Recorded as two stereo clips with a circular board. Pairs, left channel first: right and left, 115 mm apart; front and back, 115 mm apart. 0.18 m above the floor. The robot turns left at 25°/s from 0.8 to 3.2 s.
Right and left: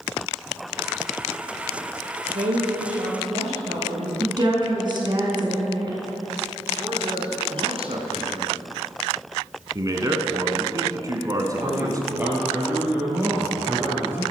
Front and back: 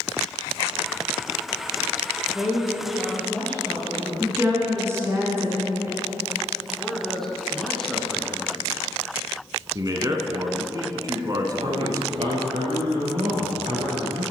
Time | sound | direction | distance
2.3 | a woman speaking | 100° left | 4 m
4.2 | a woman speaking | 120° left | 2 m
6.8 | a man speaking | 85° left | 2 m
9.8 | a man speaking | 135° left | 1.3 m
11.6 | a man speaking | 160° left | 4 m